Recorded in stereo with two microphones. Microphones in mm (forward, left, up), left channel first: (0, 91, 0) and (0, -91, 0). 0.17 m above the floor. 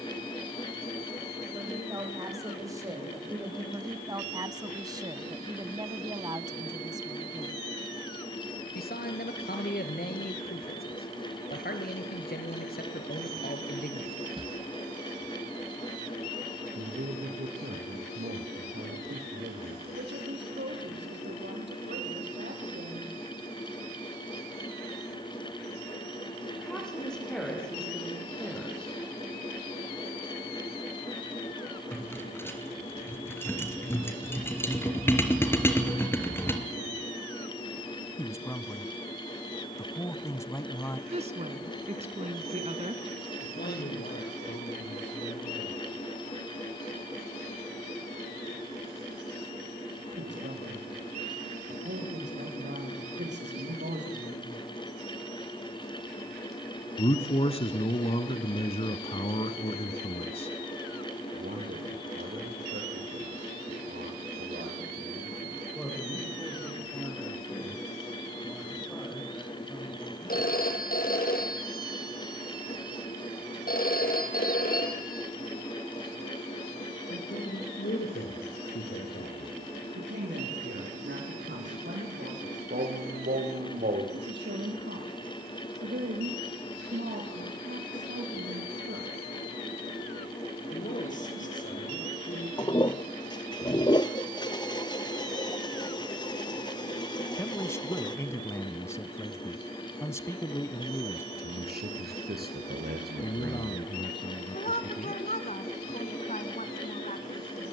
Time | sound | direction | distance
1.5 | a woman speaking | 15° right (ahead or behind) | 8.5 m
3.7 | a woman speaking | 20° right (ahead or behind) | 1.0 m
8.8 | a man speaking | 55° left (ahead or behind) | 2.5 m
14.4 | a drawer | 25° right (ahead or behind) | 1.2 m
16.8 | a man speaking | 75° right (ahead or behind) | 4 m
19.9 | a woman speaking | 75° right (ahead or behind) | 6 m
26.6 | a woman speaking | 5° left (ahead or behind) | 10 m
31.9 | a rattle | 15° left (ahead or behind) | 3 m
38.2 | a man speaking | 15° left (ahead or behind) | 1.0 m
41.1 | a woman speaking | 35° right (ahead or behind) | 1.7 m
43.4 | a man speaking | 70° left (ahead or behind) | 5.5 m
50.2 | a man speaking | 75° right (ahead or behind) | 8 m
57.0 | a man speaking | 35° left (ahead or behind) | 1.4 m
61.3 | a man speaking | 70° right (ahead or behind) | 6 m
65.8 | a man speaking | 5° left (ahead or behind) | 8.5 m
70.3 | a phone ringing | 55° left (ahead or behind) | 3.5 m
77.1 | a man speaking | 65° left (ahead or behind) | 5.5 m
80.0 | a woman speaking | 80° right | 7.5 m
82.7 | singing | 55° right (ahead or behind) | 5 m
84.1 | a woman speaking | 75° right (ahead or behind) | 5 m
90.7 | a man speaking | 45° left (ahead or behind) | 10 m
92.6 | a toilet flushing | 25° left (ahead or behind) | 0.9 m
97.4 | a man speaking | 15° left (ahead or behind) | 1.1 m
101.4 | a man speaking | 60° right (ahead or behind) | 3 m
103.2 | a man speaking | 30° left (ahead or behind) | 1.2 m
104.5 | a woman speaking | 40° left (ahead or behind) | 1.9 m